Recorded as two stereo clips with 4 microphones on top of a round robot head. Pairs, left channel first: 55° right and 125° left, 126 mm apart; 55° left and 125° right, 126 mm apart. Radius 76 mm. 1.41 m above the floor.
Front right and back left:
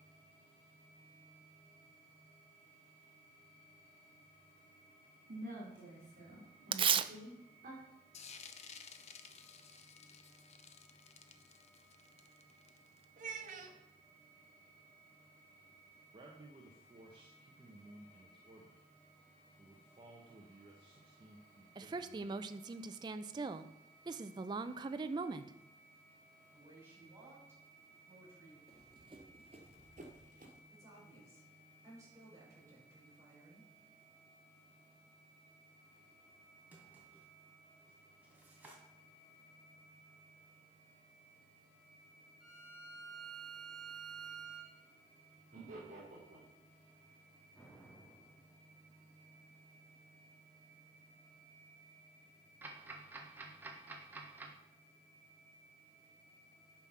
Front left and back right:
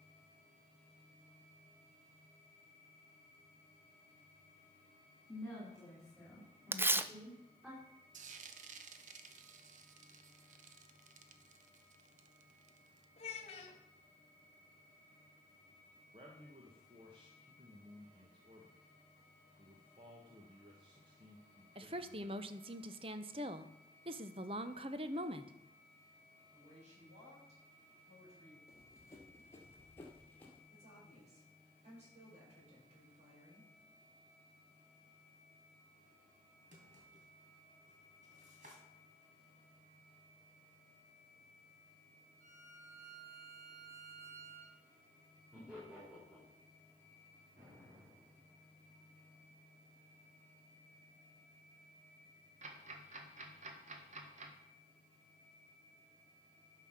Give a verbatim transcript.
Notice though, one, two, up. Gravity was a force keeping the moon in its orbit. It would fall toward the Earth sixteen feet. At first the emotion seemed to stand still. This is the long-coveted moment. The way she walked, poetry. It's obvious. I'm skilled at trajectory firing.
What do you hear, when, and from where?
5.3 s a woman speaking: 130° left, 3 m; by 7.7 s 155° left, 4 m
6.7 s tearing paper: 165° left, 0.5 m
8.1 s frying: 95° right, 0.7 m
13.2 s a child speaking: 95° left, 1.5 m
16.1 s a man speaking: straight behind, 1.5 m
21.8 s a woman speaking: 175° right, 0.6 m
26.5 s a woman speaking: 160° right, 6 m
28.7 s running footsteps: 85° left, 1.4 m; by 30.6 s 130° left, 2 m
30.7 s a woman speaking: 170° right, 7 m
36.7 s a drawer: 155° right, 2.5 m
42.4 s a violin: 150° right, 5 m
45.5 s laughter: 155° left, 4.5 m
47.6 s an explosion: 135° right, 3.5 m
52.6 s ticking: 160° right, 1.5 m